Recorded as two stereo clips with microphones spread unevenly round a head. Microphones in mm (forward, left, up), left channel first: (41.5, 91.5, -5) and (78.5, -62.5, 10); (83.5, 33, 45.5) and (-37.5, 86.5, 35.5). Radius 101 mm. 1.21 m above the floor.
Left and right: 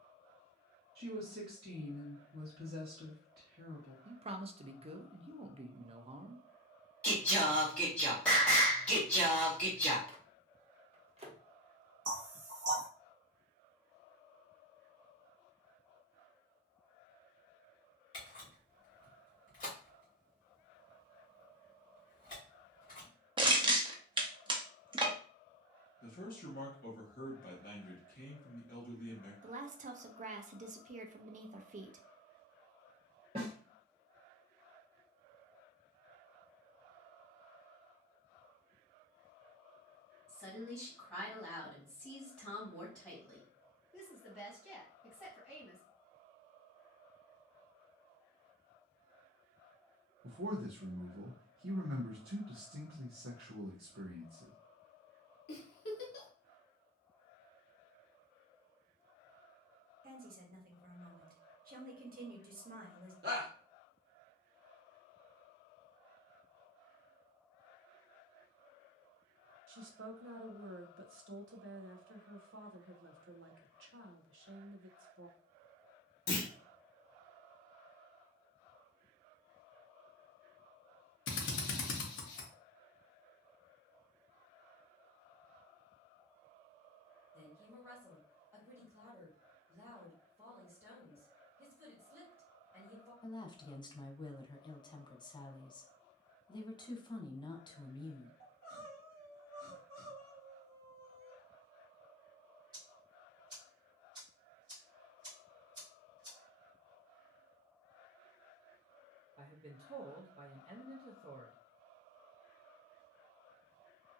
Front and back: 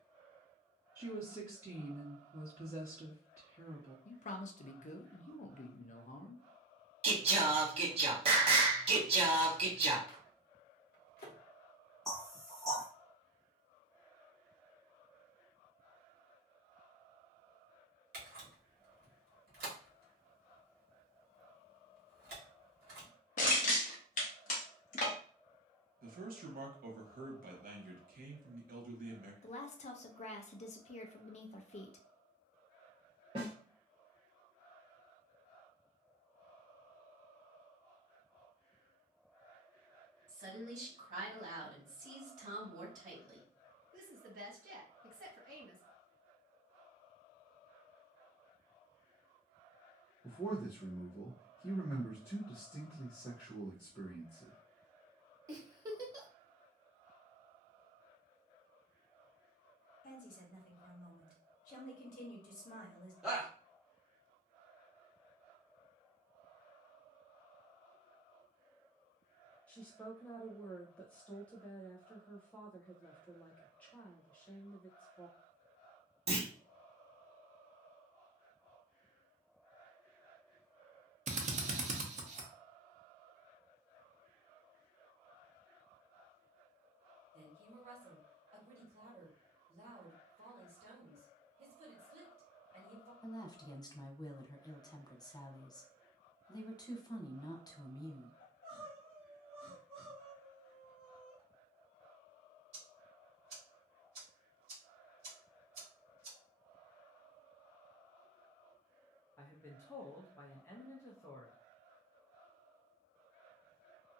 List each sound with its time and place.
0.9 s a woman speaking: 125° right, 1.3 m
4.0 s a man speaking: 25° right, 0.5 m
7.0 s singing: straight behind, 0.9 m
10.1 s a microwave: 25° right, 0.8 m
12.1 s knocking: 110° right, 0.7 m
18.1 s a camera shutter: 170° left, 1.2 m
23.4 s crushing: 25° right, 0.7 m
26.0 s a man speaking: 155° left, 1.1 m
29.4 s a woman speaking: 45° right, 0.5 m
33.4 s a snare drum: 140° right, 1.0 m
40.3 s a woman speaking: 175° right, 1.7 m
43.9 s a woman speaking: 170° right, 1.6 m
50.2 s a man speaking: 100° right, 0.6 m
55.5 s a giggle: 95° left, 1.1 m
60.0 s a woman speaking: 50° right, 1.1 m
63.2 s a shout: 120° right, 1.2 m
69.7 s a woman speaking: 105° right, 0.5 m
76.3 s a clunk: 120° left, 1.2 m
81.3 s a drill: 120° left, 0.7 m
87.3 s a woman speaking: 160° right, 1.4 m
93.2 s a woman speaking: 40° left, 0.8 m
98.4 s crying: 110° right, 1.4 m
102.7 s ticking: 145° right, 1.3 m
109.4 s a man speaking: 85° right, 0.6 m